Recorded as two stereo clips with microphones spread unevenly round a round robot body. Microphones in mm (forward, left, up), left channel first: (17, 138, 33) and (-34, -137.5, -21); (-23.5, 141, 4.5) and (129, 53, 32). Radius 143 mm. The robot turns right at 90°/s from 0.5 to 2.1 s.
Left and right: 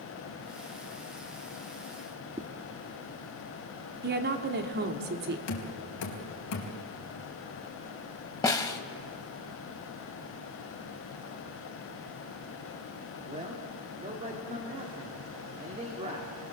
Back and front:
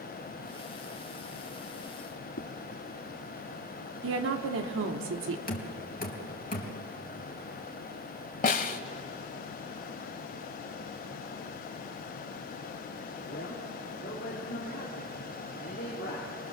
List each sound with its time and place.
2.4 s a zipper: straight behind, 1.0 m
4.0 s a woman speaking: 45° right, 1.7 m
5.5 s knocking: 110° left, 4 m
8.4 s a snare drum: 135° left, 0.9 m
13.3 s a man speaking: 170° right, 2.5 m